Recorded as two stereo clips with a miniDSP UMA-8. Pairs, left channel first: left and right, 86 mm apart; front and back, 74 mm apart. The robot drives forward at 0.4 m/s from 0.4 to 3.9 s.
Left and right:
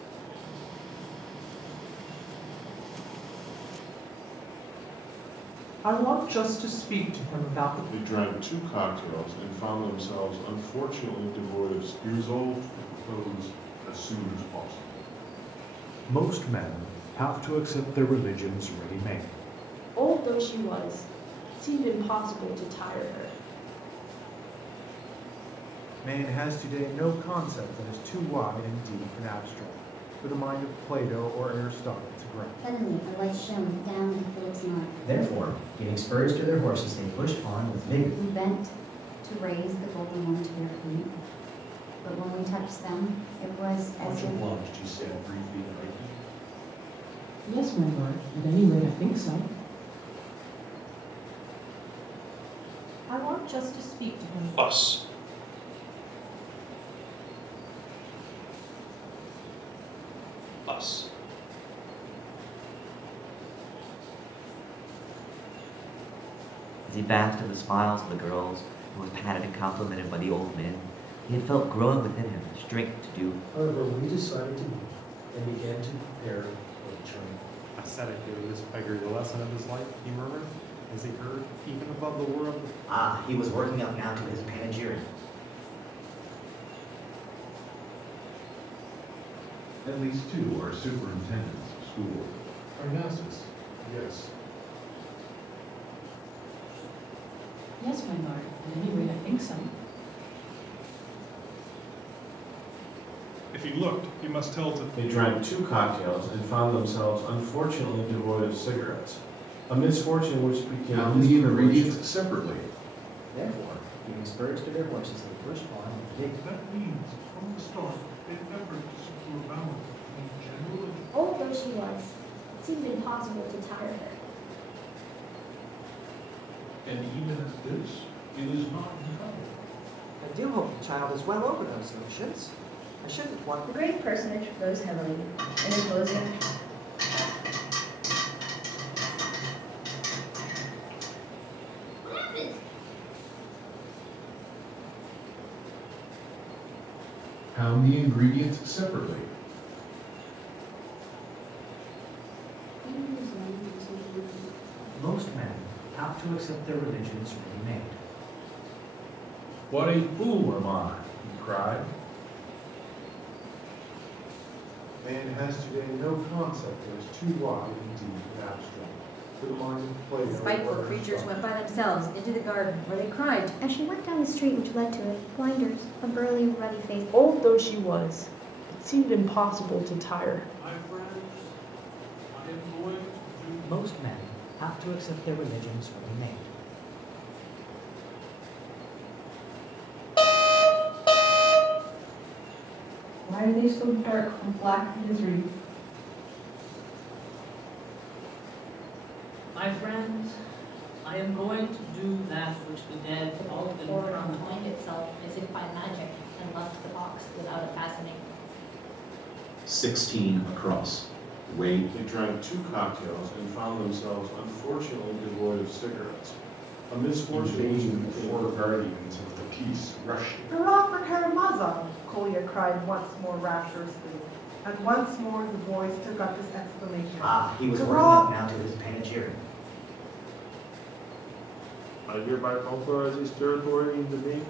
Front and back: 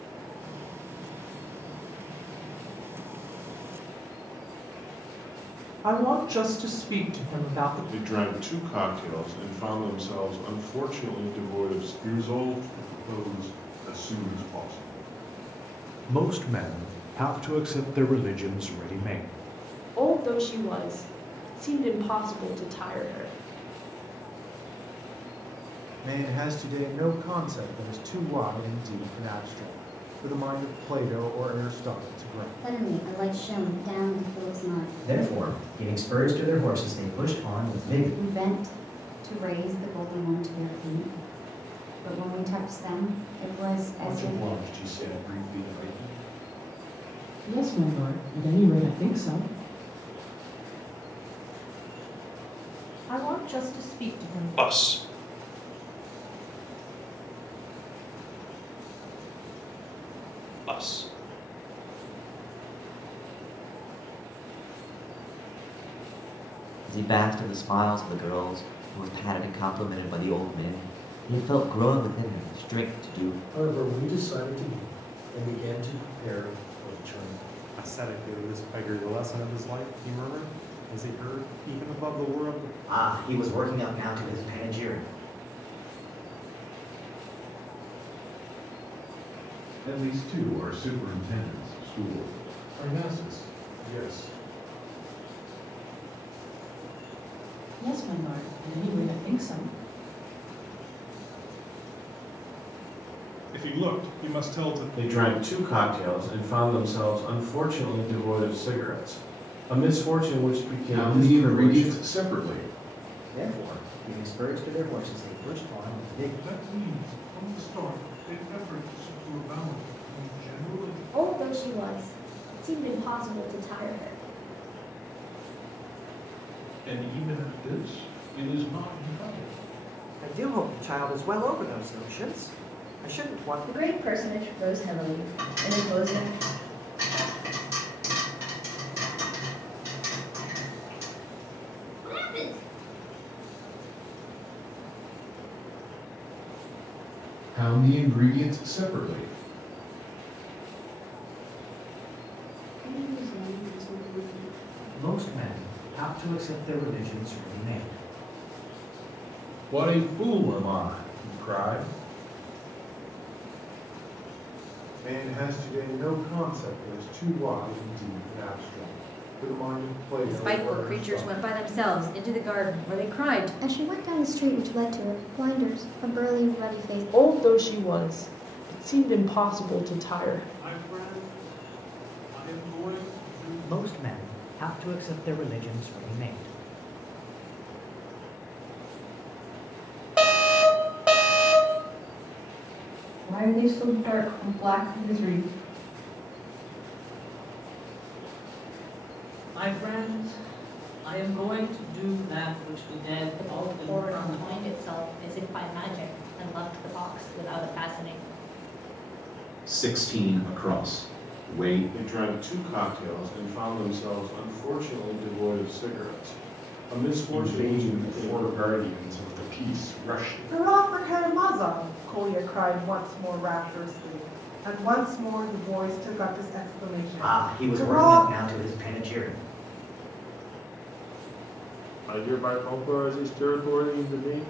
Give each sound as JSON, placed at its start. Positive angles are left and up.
{"t": 5.8, "sound": "a woman speaking", "azimuth_deg": 155, "distance_m": 1.5}
{"t": 7.9, "sound": "a man speaking", "azimuth_deg": 100, "distance_m": 0.9}
{"t": 12.0, "sound": "a man speaking", "azimuth_deg": -175, "distance_m": 1.0}
{"t": 16.1, "sound": "a man speaking", "azimuth_deg": 105, "distance_m": 0.6}
{"t": 20.0, "sound": "a woman speaking", "azimuth_deg": 80, "distance_m": 0.8}
{"t": 26.0, "sound": "a man speaking", "azimuth_deg": 155, "distance_m": 0.6}
{"t": 32.6, "sound": "a woman speaking", "azimuth_deg": 90, "distance_m": 0.9}
{"t": 35.0, "sound": "a man speaking", "azimuth_deg": 140, "distance_m": 1.7}
{"t": 38.2, "sound": "a woman speaking", "azimuth_deg": 140, "distance_m": 0.9}
{"t": 44.0, "sound": "a man speaking", "azimuth_deg": 180, "distance_m": 2.0}
{"t": 47.5, "sound": "a woman speaking", "azimuth_deg": 145, "distance_m": 2.0}
{"t": 53.1, "sound": "a woman speaking", "azimuth_deg": -65, "distance_m": 0.7}
{"t": 54.6, "sound": "a man speaking", "azimuth_deg": -85, "distance_m": 0.7}
{"t": 60.7, "sound": "a man speaking", "azimuth_deg": 100, "distance_m": 0.8}
{"t": 66.9, "sound": "a man speaking", "azimuth_deg": 20, "distance_m": 0.6}
{"t": 73.5, "sound": "a man speaking", "azimuth_deg": 120, "distance_m": 2.5}
{"t": 77.8, "sound": "a man speaking", "azimuth_deg": -160, "distance_m": 0.7}
{"t": 82.9, "sound": "a man speaking", "azimuth_deg": 175, "distance_m": 1.7}
{"t": 89.8, "sound": "a man speaking", "azimuth_deg": 170, "distance_m": 1.2}
{"t": 92.8, "sound": "a man speaking", "azimuth_deg": -165, "distance_m": 1.7}
{"t": 97.8, "sound": "a woman speaking", "azimuth_deg": 170, "distance_m": 2.5}
{"t": 103.5, "sound": "a man speaking", "azimuth_deg": -175, "distance_m": 0.7}
{"t": 105.0, "sound": "a man speaking", "azimuth_deg": 155, "distance_m": 1.7}
{"t": 110.9, "sound": "a man speaking", "azimuth_deg": -175, "distance_m": 2.5}
{"t": 113.3, "sound": "a man speaking", "azimuth_deg": -145, "distance_m": 0.7}
{"t": 116.4, "sound": "a man speaking", "azimuth_deg": -175, "distance_m": 2.0}
{"t": 121.1, "sound": "a woman speaking", "azimuth_deg": -150, "distance_m": 0.6}
{"t": 126.8, "sound": "a man speaking", "azimuth_deg": 115, "distance_m": 2.0}
{"t": 130.2, "sound": "a man speaking", "azimuth_deg": -120, "distance_m": 0.7}
{"t": 133.7, "sound": "a woman speaking", "azimuth_deg": -160, "distance_m": 1.5}
{"t": 135.4, "sound": "a pop", "azimuth_deg": 130, "distance_m": 2.0}
{"t": 142.0, "sound": "a woman speaking", "azimuth_deg": 105, "distance_m": 1.6}
{"t": 147.5, "sound": "a man speaking", "azimuth_deg": 150, "distance_m": 2.0}
{"t": 152.8, "sound": "a woman speaking", "azimuth_deg": 165, "distance_m": 1.7}
{"t": 155.0, "sound": "a man speaking", "azimuth_deg": 180, "distance_m": 2.5}
{"t": 159.7, "sound": "a man speaking", "azimuth_deg": 155, "distance_m": 1.1}
{"t": 165.0, "sound": "a man speaking", "azimuth_deg": -120, "distance_m": 1.1}
{"t": 170.3, "sound": "a woman speaking", "azimuth_deg": 105, "distance_m": 0.6}
{"t": 173.6, "sound": "a woman speaking", "azimuth_deg": 150, "distance_m": 0.5}
{"t": 177.1, "sound": "a woman speaking", "azimuth_deg": 30, "distance_m": 0.5}
{"t": 180.6, "sound": "a man speaking", "azimuth_deg": 135, "distance_m": 2.5}
{"t": 183.7, "sound": "a man speaking", "azimuth_deg": 65, "distance_m": 0.6}
{"t": 190.2, "sound": "an alarm", "azimuth_deg": 105, "distance_m": 0.8}
{"t": 193.3, "sound": "a woman speaking", "azimuth_deg": 155, "distance_m": 2.5}
{"t": 199.5, "sound": "a man speaking", "azimuth_deg": 170, "distance_m": 2.0}
{"t": 203.4, "sound": "a woman speaking", "azimuth_deg": 75, "distance_m": 1.2}
{"t": 209.7, "sound": "a man speaking", "azimuth_deg": 120, "distance_m": 2.5}
{"t": 211.9, "sound": "a man speaking", "azimuth_deg": 120, "distance_m": 2.5}
{"t": 217.3, "sound": "a man speaking", "azimuth_deg": -140, "distance_m": 1.3}
{"t": 220.5, "sound": "a woman speaking", "azimuth_deg": 155, "distance_m": 1.1}
{"t": 227.2, "sound": "a man speaking", "azimuth_deg": 105, "distance_m": 1.5}
{"t": 232.1, "sound": "a man speaking", "azimuth_deg": 40, "distance_m": 0.9}